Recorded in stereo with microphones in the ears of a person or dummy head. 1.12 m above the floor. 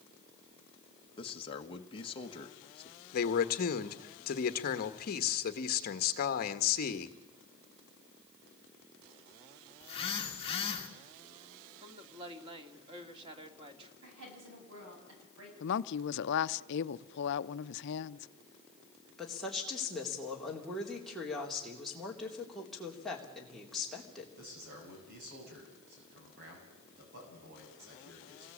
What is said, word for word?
This is our would-be soldier. They were attuned to the eternal peace of eastern sky and sea. On the bloody lane, overshadowed by a tree. Our heads in a whirl at the break. The monkey was at last able to pull out one of his hands. But such dismissal of unworthy curiosity was more difficult to effect than he expected. This is our would-be soldier, said Colonel Graham. The button boy is like your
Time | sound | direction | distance
1.2 | a man speaking | 25° left (ahead or behind) | 1.6 m
3.1 | a man speaking | 45° left (ahead or behind) | 1.5 m
9.8 | a phone buzzing | 25° left (ahead or behind) | 2.5 m
11.8 | a woman speaking | 30° right (ahead or behind) | 2.5 m
14.0 | a woman speaking | 80° right | 8.5 m
15.6 | a woman speaking | 60° left (ahead or behind) | 0.7 m
19.2 | a woman speaking | centre (ahead or behind) | 3.5 m
24.4 | a man speaking | 55° right (ahead or behind) | 8 m